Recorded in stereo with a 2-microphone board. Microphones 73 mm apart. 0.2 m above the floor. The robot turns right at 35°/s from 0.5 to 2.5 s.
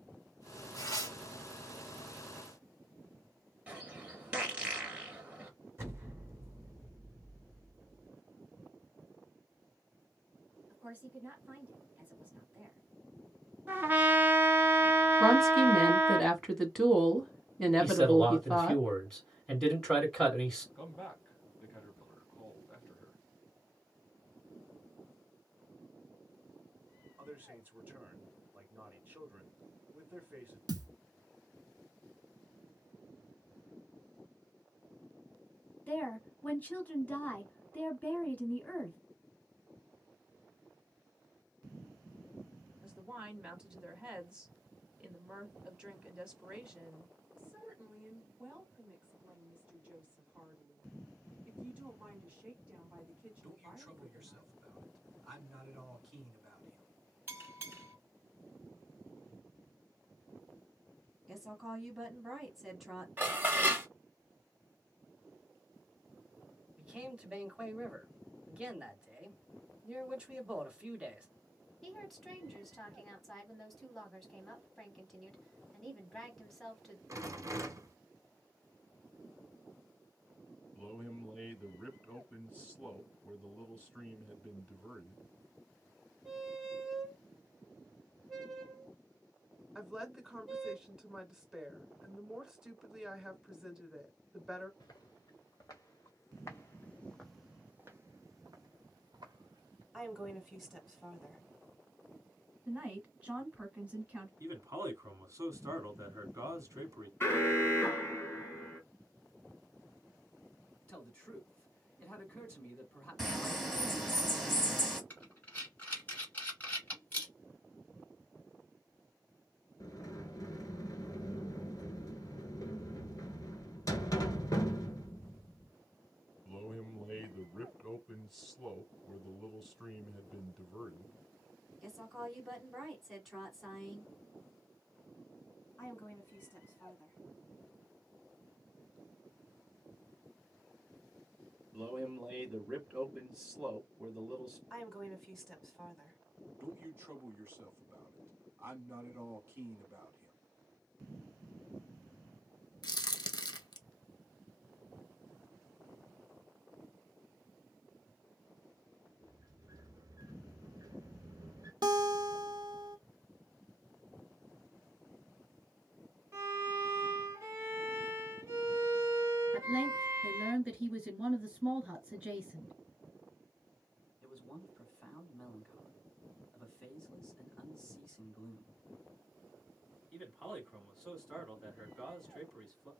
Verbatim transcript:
Of course, he could not find it, as it was not there. Vronsky meant that after the duel, inevitable, he said a lot he in thought, a few words, and didn't try to cut any... Come back, the caterpillar called after her. Other saints returned, like naughty children, with their faces... There, when children die, they are buried in the earth. As the wine mounted to their heads, in the mirth of drink and desperation... Certainly, and welcome, exclaimed Mister Joseph heartily. If you don't mind a shakedown by the kitchen fire... Don't you trouble yourself about it. I'm not at all keen about him. Guess I'll call you Button Bright, said Trot. We came to Banquet River, again that day, near which we abode a few days. He heard strangers talking outside when those two loggers came up, Frank continued, and even dragged himself to... Below him lay the ripped open slope where the little stream had been diverted. I've led the conversation to my despair, and the more stupidly I have presented it, the better... I am going a few steps farther. Tonight, John Perkins encountered... Even Polychrome was so startled that her gauze drapery... Tell the truth. It had occurred to me that perhaps... Below him lay the ripped open slope where the little stream had been diverted. Guess I'll call you Button Bright, said Trot, sighing. I am going a few steps farther. Below him lay the ripped open slope where the little... I am going a few steps farther. Don't you trouble yourself about it. I'm not at all keen about him. At length, they learned that he was in one of the small huts adjacent. It was one of profound melancholy, of a phaseless and unceasing gloom. Even Polychrome was so startled that her gauze draperies fl-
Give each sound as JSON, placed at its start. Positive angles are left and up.
{"t": 0.8, "sound": "tearing paper", "side_deg": 55, "distance_m": 1.7}
{"t": 3.7, "sound": "a bird", "side_deg": -15, "distance_m": 1.4}
{"t": 5.8, "sound": "an explosion", "side_deg": -25, "distance_m": 1.7}
{"t": 10.7, "sound": "a woman speaking", "side_deg": -25, "distance_m": 1.4}
{"t": 13.7, "sound": "a trumpet", "side_deg": -30, "distance_m": 0.9}
{"t": 15.2, "sound": "a woman speaking", "side_deg": 5, "distance_m": 1.4}
{"t": 17.8, "sound": "a man speaking", "side_deg": 5, "distance_m": 2.0}
{"t": 20.8, "sound": "a man speaking", "side_deg": 10, "distance_m": 1.1}
{"t": 27.2, "sound": "a man speaking", "side_deg": -20, "distance_m": 1.0}
{"t": 30.7, "sound": "a thud", "side_deg": -65, "distance_m": 0.6}
{"t": 35.9, "sound": "a woman speaking", "side_deg": 20, "distance_m": 1.1}
{"t": 42.8, "sound": "a woman speaking", "side_deg": -15, "distance_m": 1.0}
{"t": 47.4, "sound": "a woman speaking", "side_deg": -15, "distance_m": 1.6}
{"t": 53.4, "sound": "a man speaking", "side_deg": 0, "distance_m": 2.0}
{"t": 57.3, "sound": "a bell", "side_deg": -30, "distance_m": 1.6}
{"t": 61.3, "sound": "a woman speaking", "side_deg": 0, "distance_m": 1.1}
{"t": 63.2, "sound": "dishes clattering", "side_deg": -25, "distance_m": 1.0}
{"t": 66.8, "sound": "a man speaking", "side_deg": -15, "distance_m": 1.2}
{"t": 71.8, "sound": "a woman speaking", "side_deg": 5, "distance_m": 1.2}
{"t": 77.1, "sound": "a rattle", "side_deg": -45, "distance_m": 0.8}
{"t": 80.8, "sound": "a man speaking", "side_deg": 15, "distance_m": 1.1}
{"t": 86.2, "sound": "a squeak", "side_deg": 0, "distance_m": 0.8}
{"t": 89.8, "sound": "a woman speaking", "side_deg": -10, "distance_m": 1.0}
{"t": 94.8, "sound": "footsteps", "side_deg": 60, "distance_m": 1.5}
{"t": 99.9, "sound": "a woman speaking", "side_deg": 0, "distance_m": 1.1}
{"t": 102.7, "sound": "a woman speaking", "side_deg": -15, "distance_m": 1.5}
{"t": 104.4, "sound": "a man speaking", "side_deg": -45, "distance_m": 1.6}
{"t": 107.2, "sound": "an alarm", "side_deg": 30, "distance_m": 1.4}
{"t": 110.9, "sound": "a man speaking", "side_deg": 15, "distance_m": 1.8}
{"t": 113.2, "sound": "a bird", "side_deg": 0, "distance_m": 2.0}
{"t": 115.1, "sound": "breathing", "side_deg": 20, "distance_m": 1.8}
{"t": 119.8, "sound": "a sliding door", "side_deg": 50, "distance_m": 0.8}
{"t": 126.5, "sound": "a man speaking", "side_deg": 0, "distance_m": 1.2}
{"t": 131.8, "sound": "a woman speaking", "side_deg": 0, "distance_m": 2.0}
{"t": 135.8, "sound": "a woman speaking", "side_deg": 30, "distance_m": 2.0}
{"t": 141.7, "sound": "a man speaking", "side_deg": -15, "distance_m": 1.0}
{"t": 144.7, "sound": "a woman speaking", "side_deg": 5, "distance_m": 1.3}
{"t": 146.6, "sound": "a man speaking", "side_deg": -30, "distance_m": 1.2}
{"t": 152.8, "sound": "a crack", "side_deg": 70, "distance_m": 0.7}
{"t": 159.2, "sound": "a sliding door", "side_deg": -50, "distance_m": 1.3}
{"t": 161.8, "sound": "a guitar", "side_deg": -70, "distance_m": 0.7}
{"t": 166.3, "sound": "a violin", "side_deg": -40, "distance_m": 1.3}
{"t": 169.5, "sound": "a woman speaking", "side_deg": -10, "distance_m": 1.7}
{"t": 174.2, "sound": "a man speaking", "side_deg": 10, "distance_m": 1.6}
{"t": 180.1, "sound": "a man speaking", "side_deg": 10, "distance_m": 1.9}